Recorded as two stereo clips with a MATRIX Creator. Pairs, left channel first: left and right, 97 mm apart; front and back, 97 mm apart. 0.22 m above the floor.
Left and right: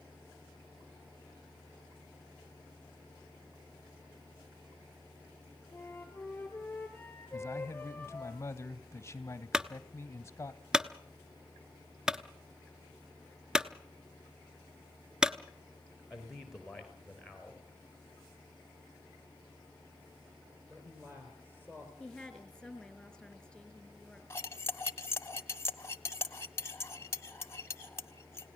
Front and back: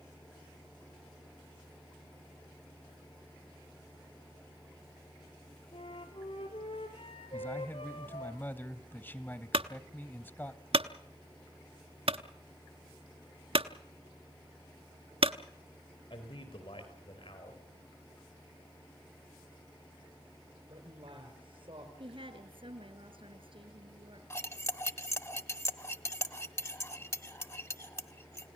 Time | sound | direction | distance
5.7 | a flute | 20° left | 3.5 m
7.3 | a man speaking | 55° left | 1.1 m
9.5 | a clunk | 170° right | 0.7 m
16.1 | a man speaking | 5° right | 5 m
20.7 | a man speaking | 155° right | 6 m
22.0 | a woman speaking | 175° left | 3 m
24.3 | cutlery clinking | 45° left | 1.0 m